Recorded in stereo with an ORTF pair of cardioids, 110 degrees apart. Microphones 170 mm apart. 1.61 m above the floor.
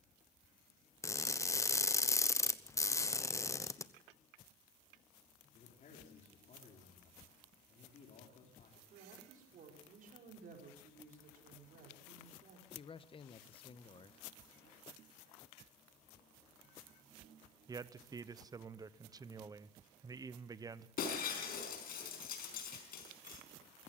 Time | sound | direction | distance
1.0 | crushing | 15° left | 0.9 m
5.5 | a man speaking | 45° left | 4 m
8.9 | a woman speaking | 55° right | 5 m
12.7 | a man speaking | 35° left | 1.2 m
17.7 | a man speaking | 20° right | 1.0 m
21.0 | breaking glass | 65° left | 4.5 m